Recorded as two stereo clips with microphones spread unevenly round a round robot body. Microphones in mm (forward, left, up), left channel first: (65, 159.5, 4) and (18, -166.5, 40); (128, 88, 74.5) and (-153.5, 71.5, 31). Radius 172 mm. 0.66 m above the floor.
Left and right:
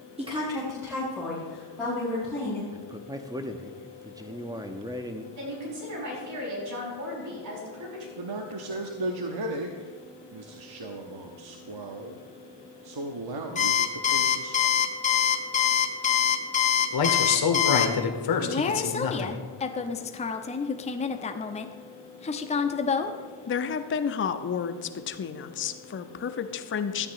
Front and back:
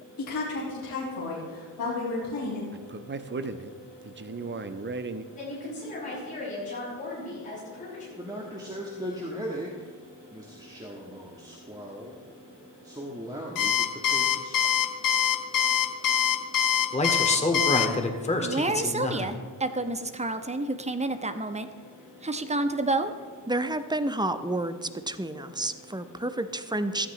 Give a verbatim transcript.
He contracted typhoid while we were playing. I put my foot in it. The genuine writing. Then you consider my theory of John Hornby as the perpetrator. The doctor says there's your headache, Missus Shallow Squirrel. So loud that the patients. The lights were so bright that at first he could see nothing. Where is Sylvia? Echoed Missus Carlton, who came in at that moment. Has she gone to the boat? There have been hot words between us. For a perfect French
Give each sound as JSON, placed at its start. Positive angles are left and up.
{"t": 0.2, "sound": "a woman speaking", "azimuth_deg": -25, "distance_m": 1.8}
{"t": 2.7, "sound": "a man speaking", "azimuth_deg": 180, "distance_m": 0.7}
{"t": 5.3, "sound": "a woman speaking", "azimuth_deg": -65, "distance_m": 6.0}
{"t": 8.2, "sound": "a man speaking", "azimuth_deg": -105, "distance_m": 1.0}
{"t": 13.6, "sound": "an alarm clock", "azimuth_deg": 15, "distance_m": 1.2}
{"t": 16.9, "sound": "a man speaking", "azimuth_deg": 75, "distance_m": 1.9}
{"t": 18.4, "sound": "a woman speaking", "azimuth_deg": 135, "distance_m": 0.8}
{"t": 23.5, "sound": "a woman speaking", "azimuth_deg": 120, "distance_m": 0.7}